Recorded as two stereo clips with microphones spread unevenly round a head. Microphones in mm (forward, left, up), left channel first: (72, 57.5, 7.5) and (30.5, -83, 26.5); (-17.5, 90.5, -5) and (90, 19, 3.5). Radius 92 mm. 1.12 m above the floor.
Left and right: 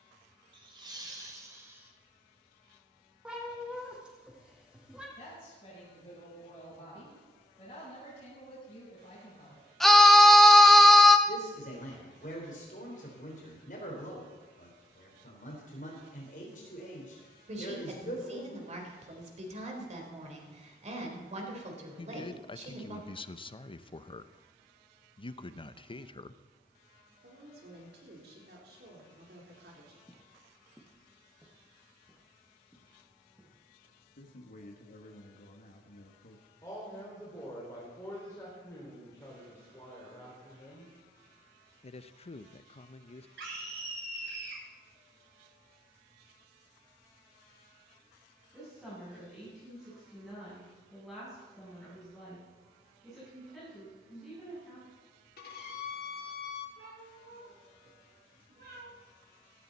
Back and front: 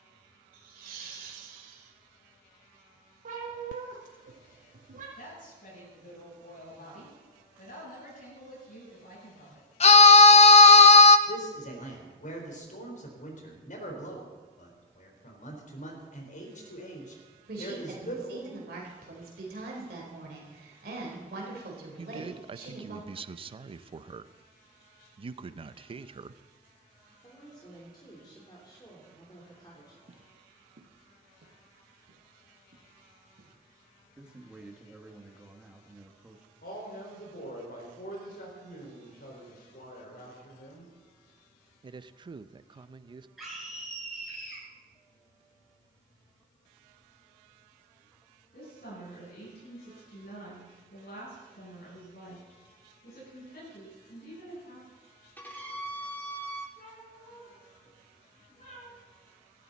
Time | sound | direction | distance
0.5 | laughter | 50° right | 4.5 m
3.2 | a cat meowing | 25° right | 4 m
5.2 | a woman speaking | 135° left | 8 m
9.8 | a scream | 155° left | 0.9 m
11.3 | a man speaking | 125° left | 4 m
17.5 | a woman speaking | 65° right | 4 m
22.0 | a man speaking | 15° left | 0.7 m
27.2 | a woman speaking | 145° right | 3.5 m
30.1 | footsteps | 15° right | 2.0 m
34.2 | a man speaking | 50° left | 1.6 m
36.6 | a man speaking | 150° left | 4.5 m
41.8 | a man speaking | 25° left | 0.7 m
43.4 | a scream | 120° right | 7.5 m
48.5 | a woman speaking | 165° left | 8 m
55.4 | a violin | 70° left | 3.5 m
56.8 | a cat meowing | 150° right | 6.5 m